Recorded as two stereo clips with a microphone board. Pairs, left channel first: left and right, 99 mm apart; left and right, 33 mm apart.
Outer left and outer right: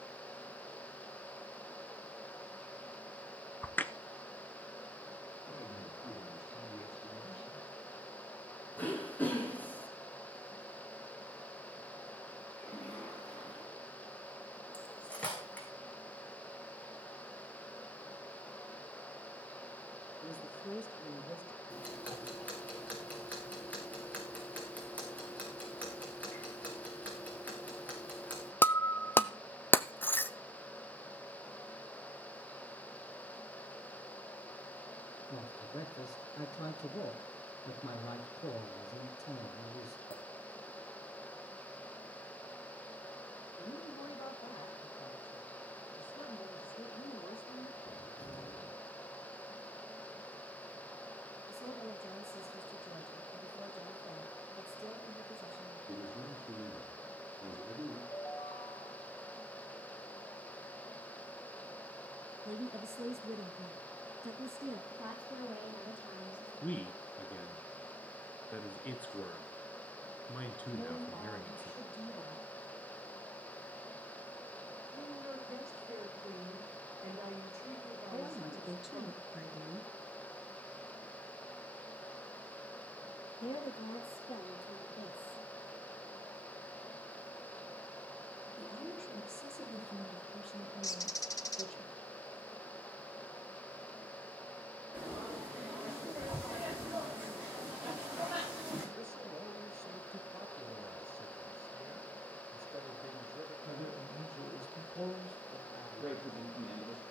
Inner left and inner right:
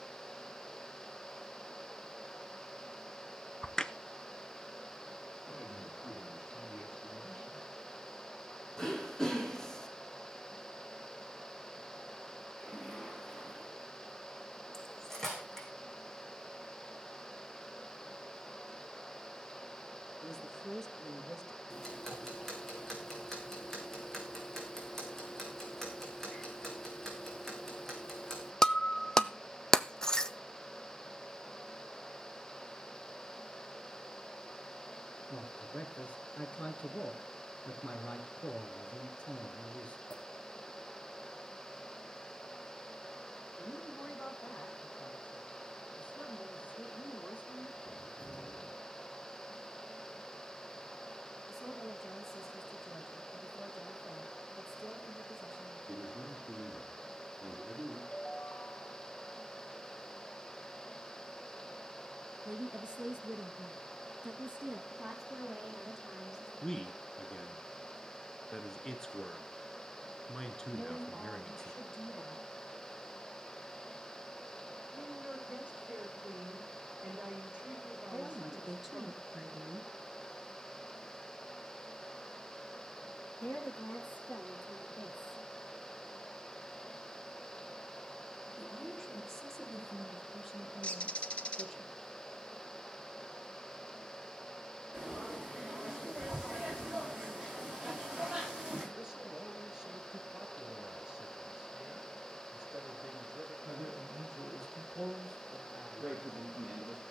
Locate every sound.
3.6 s a crack: 20° left (ahead or behind), 0.8 m
5.5 s a man speaking: 5° right (ahead or behind), 8 m
8.8 s throat clearing: 15° left (ahead or behind), 2 m
12.5 s a splash: 10° left (ahead or behind), 10 m
14.7 s cutlery clinking: 15° left (ahead or behind), 4.5 m
20.2 s a woman speaking: 15° left (ahead or behind), 2 m
21.7 s ticking: 15° left (ahead or behind), 5 m
28.6 s breaking glass: 20° left (ahead or behind), 0.6 m
35.3 s a man speaking: 40° left (ahead or behind), 1.9 m
40.1 s a clink: 55° left (ahead or behind), 4 m
43.6 s a woman speaking: 65° left (ahead or behind), 4.5 m
47.9 s a cupboard door: 45° left (ahead or behind), 2.5 m
51.5 s a woman speaking: centre (ahead or behind), 7 m
55.9 s a man speaking: 25° right (ahead or behind), 3.5 m
58.1 s a ringtone: 35° left (ahead or behind), 1.8 m
62.5 s a woman speaking: 30° right (ahead or behind), 1.3 m
64.9 s a woman speaking: 15° right (ahead or behind), 6 m
66.6 s a man speaking: 15° left (ahead or behind), 1.1 m
70.7 s a woman speaking: 15° left (ahead or behind), 7.5 m
74.9 s a woman speaking: 25° right (ahead or behind), 5 m
78.1 s a woman speaking: 5° right (ahead or behind), 1.8 m
83.4 s a woman speaking: 70° left (ahead or behind), 3 m
88.6 s a woman speaking: 5° left (ahead or behind), 4 m
90.8 s a bird: 35° left (ahead or behind), 1.4 m
94.9 s frying: 15° right (ahead or behind), 6.5 m
99.0 s a man speaking: 20° right (ahead or behind), 1.8 m
103.7 s a man speaking: 5° left (ahead or behind), 6.5 m
106.0 s a man speaking: 5° right (ahead or behind), 3 m